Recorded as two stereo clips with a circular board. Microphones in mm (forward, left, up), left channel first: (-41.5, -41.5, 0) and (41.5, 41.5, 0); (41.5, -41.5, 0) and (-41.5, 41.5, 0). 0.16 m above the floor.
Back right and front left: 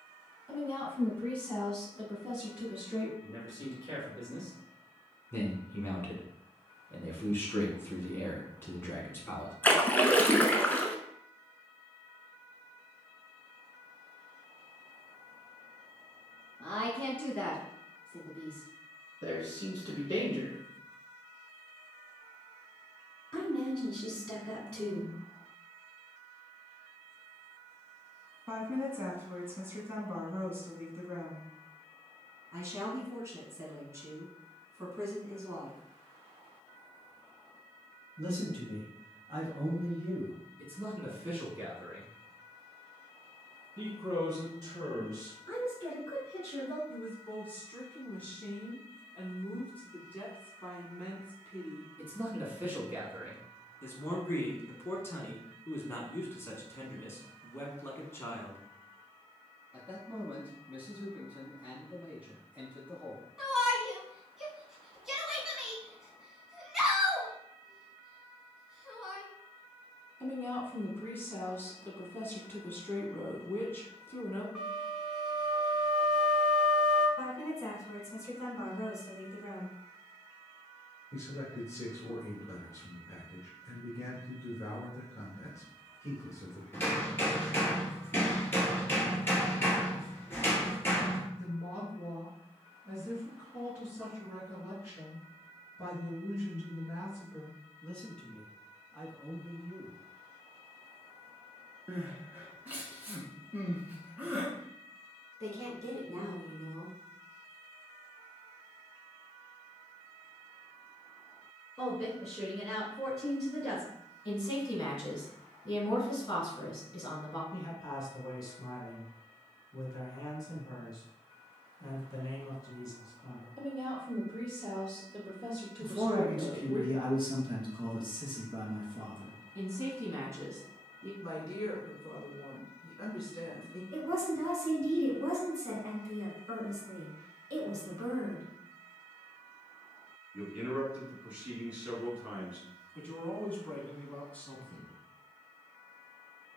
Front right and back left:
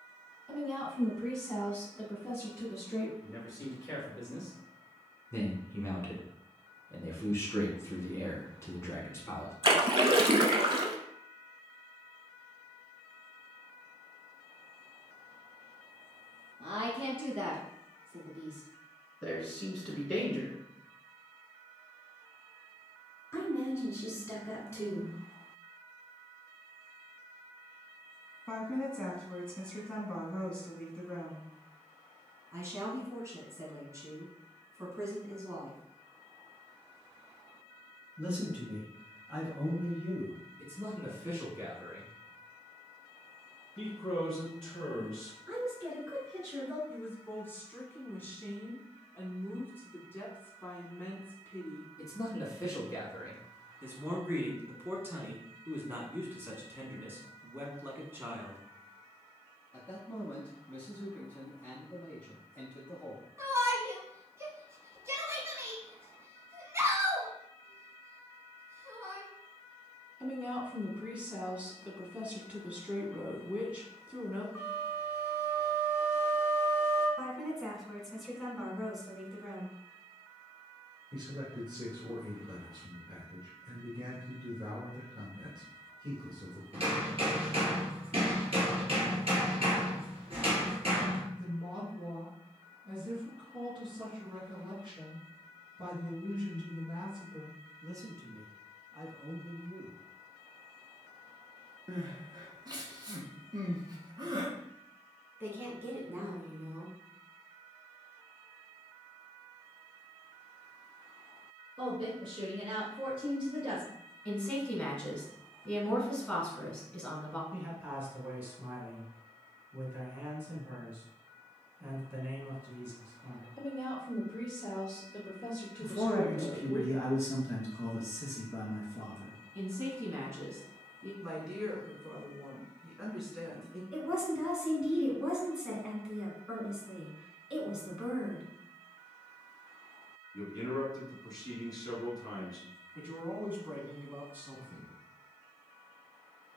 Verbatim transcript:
Coming out from the priest's house, the professor took a straight... You never seemed to care for business. Then he mounted, and they flew straight through the air to the dragon's palace. I can't do that, said the beast. There seems to be danger. I imagine she's stuck up too. Five minutes afterwards, Mister Dunbar rose to leave the room. I shall be fortunate, said Ling Chu, for prison is life. Listen to me. I've only you. It's not an official gathering. He grows and turns. I must get a good picture of him. He was both stricken with shame and moved to the depths by immense pity. It's not an official gathering. This warm greeting, the poor Tunny, who is not used to such tenderness, wept like a child. At that moment, Missus Hookington and the Major entered the hall. Who are you? You get away from me! No! Who are you? Coming out from the priest's house, the professor took a straight road, which, through an open... Five minutes afterwards, Mister Dunbar rose to leave the room. He selected six or eight letters from the package and began to devour their contents, heedless of the The Magua, as if recalled to such a recollection by the allusion to the massacre. Listen to me. I've only you. They can't get it now, you know. Old Bick was shooting it out fourteen to the dozen. In safety matches, the amorphous phosphorus is on the ball. We have passed away smiling, with our hands in hers, and the name of Jesus. Coming out from the priest's house, the professor took Before I reached puberty, I was sometimes called a sissy by my father. In safety matches, the my dear, her father warned. He understands. He it wasn't us, indeed. It wasn't, said Anthea earnestly. It was the bird. You've interrupted the proceedings several times, but you were always bragging about something.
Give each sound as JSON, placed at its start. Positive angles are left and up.
{"t": 0.5, "sound": "a woman speaking", "azimuth_deg": -155, "distance_m": 1.7}
{"t": 3.2, "sound": "a man speaking", "azimuth_deg": 5, "distance_m": 1.8}
{"t": 5.3, "sound": "a man speaking", "azimuth_deg": -85, "distance_m": 1.3}
{"t": 9.6, "sound": "a splash", "azimuth_deg": 155, "distance_m": 0.6}
{"t": 16.6, "sound": "a woman speaking", "azimuth_deg": 150, "distance_m": 2.5}
{"t": 19.2, "sound": "a man speaking", "azimuth_deg": 30, "distance_m": 1.5}
{"t": 23.3, "sound": "a woman speaking", "azimuth_deg": -70, "distance_m": 1.7}
{"t": 28.5, "sound": "a woman speaking", "azimuth_deg": 20, "distance_m": 1.2}
{"t": 32.5, "sound": "a woman speaking", "azimuth_deg": 90, "distance_m": 1.7}
{"t": 38.2, "sound": "a man speaking", "azimuth_deg": 60, "distance_m": 1.5}
{"t": 40.6, "sound": "a man speaking", "azimuth_deg": 95, "distance_m": 1.3}
{"t": 43.8, "sound": "a man speaking", "azimuth_deg": 30, "distance_m": 1.8}
{"t": 45.5, "sound": "a woman speaking", "azimuth_deg": 180, "distance_m": 1.7}
{"t": 46.9, "sound": "a woman speaking", "azimuth_deg": -85, "distance_m": 1.2}
{"t": 52.0, "sound": "a man speaking", "azimuth_deg": -15, "distance_m": 1.4}
{"t": 53.8, "sound": "a man speaking", "azimuth_deg": -175, "distance_m": 1.1}
{"t": 59.7, "sound": "a man speaking", "azimuth_deg": 5, "distance_m": 1.5}
{"t": 63.4, "sound": "a shout", "azimuth_deg": 125, "distance_m": 1.1}
{"t": 70.2, "sound": "a woman speaking", "azimuth_deg": -165, "distance_m": 1.2}
{"t": 74.5, "sound": "a flute", "azimuth_deg": -35, "distance_m": 1.2}
{"t": 77.2, "sound": "a woman speaking", "azimuth_deg": -135, "distance_m": 1.4}
{"t": 81.1, "sound": "a man speaking", "azimuth_deg": 170, "distance_m": 1.9}
{"t": 86.7, "sound": "hammering", "azimuth_deg": 155, "distance_m": 2.0}
{"t": 91.3, "sound": "a woman speaking", "azimuth_deg": 125, "distance_m": 2.0}
{"t": 97.8, "sound": "a man speaking", "azimuth_deg": 150, "distance_m": 1.1}
{"t": 101.9, "sound": "crying", "azimuth_deg": 110, "distance_m": 1.0}
{"t": 105.4, "sound": "a woman speaking", "azimuth_deg": 80, "distance_m": 1.4}
{"t": 111.8, "sound": "a woman speaking", "azimuth_deg": 135, "distance_m": 1.9}
{"t": 114.2, "sound": "a woman speaking", "azimuth_deg": -125, "distance_m": 1.3}
{"t": 117.5, "sound": "a man speaking", "azimuth_deg": -165, "distance_m": 1.8}
{"t": 123.6, "sound": "a woman speaking", "azimuth_deg": 5, "distance_m": 1.8}
{"t": 125.8, "sound": "a man speaking", "azimuth_deg": 15, "distance_m": 1.8}
{"t": 129.6, "sound": "a woman speaking", "azimuth_deg": 90, "distance_m": 1.9}
{"t": 131.2, "sound": "a woman speaking", "azimuth_deg": -140, "distance_m": 1.2}
{"t": 133.9, "sound": "a woman speaking", "azimuth_deg": 60, "distance_m": 1.6}
{"t": 140.3, "sound": "a man speaking", "azimuth_deg": -25, "distance_m": 1.8}
{"t": 142.9, "sound": "a man speaking", "azimuth_deg": 175, "distance_m": 1.0}